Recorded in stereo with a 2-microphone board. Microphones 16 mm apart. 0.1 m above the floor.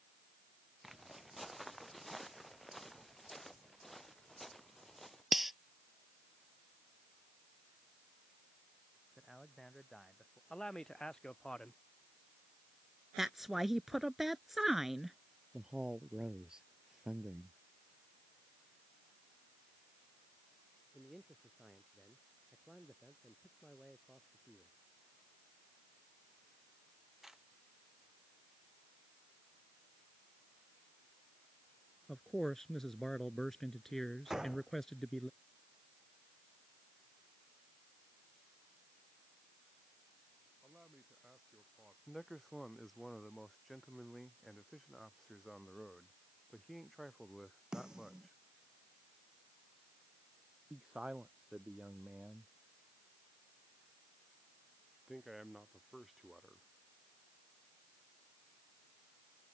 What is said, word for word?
That Alexandra died before. Allow me to ask your pardon. That's why he put up that sign. The hall rose, thundering. In the interest of science, then, I climbed the fence and picked my way across the field. Of course, Missus Bartle burst into tears and requested to be... Allow me to ask your pardon. Necker Slum is one of the most gentlemanly and efficient officers on the road, but he ain't trifled with that much. Keep silent, said the young man. Think I am not the first to utter.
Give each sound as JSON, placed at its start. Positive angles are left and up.
{"t": 0.8, "sound": "footsteps", "side_deg": -10}
{"t": 5.3, "sound": "cutlery clinking", "side_deg": -10}
{"t": 9.2, "sound": "a man speaking", "side_deg": 5}
{"t": 10.5, "sound": "a man speaking", "side_deg": 55}
{"t": 13.2, "sound": "a woman speaking", "side_deg": -15}
{"t": 15.5, "sound": "a man speaking", "side_deg": -50}
{"t": 20.9, "sound": "a man speaking", "side_deg": -30}
{"t": 27.2, "sound": "a camera shutter", "side_deg": -20}
{"t": 32.1, "sound": "a man speaking", "side_deg": 25}
{"t": 34.3, "sound": "a gunshot", "side_deg": -40}
{"t": 40.6, "sound": "a man speaking", "side_deg": -50}
{"t": 42.1, "sound": "a man speaking", "side_deg": 10}
{"t": 47.7, "sound": "a snare drum", "side_deg": -50}
{"t": 50.7, "sound": "a man speaking", "side_deg": -70}
{"t": 55.1, "sound": "a man speaking", "side_deg": -20}